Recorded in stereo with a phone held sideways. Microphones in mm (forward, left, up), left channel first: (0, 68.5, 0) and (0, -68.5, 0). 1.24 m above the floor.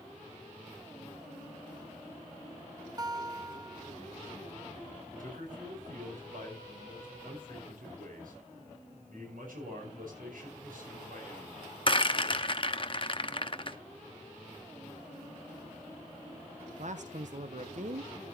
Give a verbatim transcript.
Took her through the field by unfrequented ways. Being much alarmed lest they should be seen by anyone. Last comes the lever of game.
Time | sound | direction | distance
3.0 | a guitar | 30° right (ahead or behind) | 0.5 m
5.1 | a man speaking | 85° right | 6.5 m
11.9 | a rattle | 40° left (ahead or behind) | 0.9 m
16.8 | a man speaking | 60° right (ahead or behind) | 0.9 m